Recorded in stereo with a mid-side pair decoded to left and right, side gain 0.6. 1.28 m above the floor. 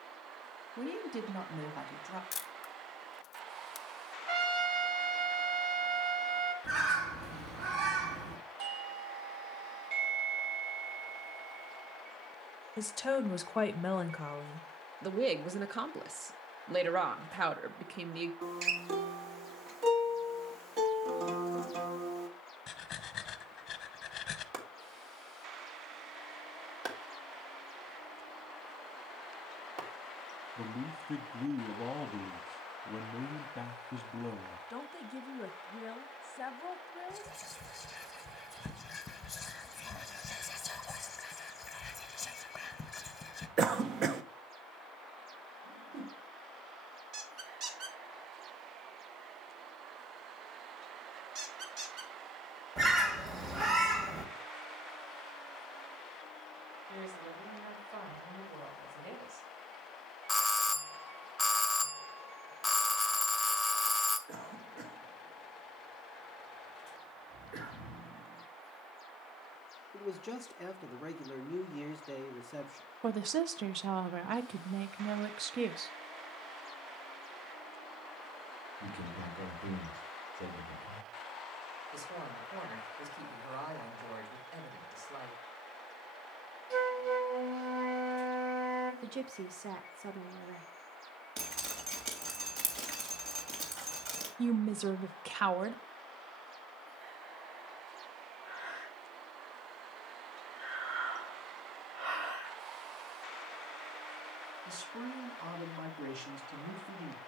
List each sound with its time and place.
0.8 s a woman speaking: 35° right, 1.7 m
2.3 s a camera shutter: 30° left, 0.6 m
4.3 s a trumpet: 55° right, 1.8 m
6.6 s a bird: 55° right, 2.5 m
8.6 s a doorbell: 70° right, 1.5 m
12.8 s a woman speaking: 25° left, 0.8 m
15.0 s a woman speaking: 35° right, 1.0 m
18.4 s a guitar: 55° right, 1.7 m
22.7 s breathing: 50° left, 0.7 m
24.5 s chopping: 50° right, 1.7 m
30.6 s a man speaking: 25° left, 1.0 m
34.7 s a woman speaking: 30° left, 0.9 m
37.1 s whispering: 20° left, 0.9 m
43.6 s a cough: 50° right, 0.8 m
45.6 s a whoosh: 65° right, 2.5 m
47.1 s a squeak: 60° right, 1.6 m
52.8 s a bird: 40° right, 1.6 m
56.9 s a woman speaking: 70° right, 3 m
60.3 s a doorbell: 5° left, 1.3 m
64.3 s a cough: 60° right, 1.8 m
69.9 s a man speaking: straight ahead, 1.0 m
73.0 s a woman speaking: 55° right, 0.7 m
78.8 s a man speaking: 70° right, 4 m
81.9 s a woman speaking: 60° right, 2.5 m
86.7 s a flute: 60° right, 2.5 m
89.0 s a woman speaking: 65° right, 1.2 m
91.4 s dripping: 60° right, 2.5 m
94.4 s a woman speaking: 55° right, 0.9 m
98.5 s breathing: 70° right, 3 m
104.7 s a man speaking: 65° right, 3.5 m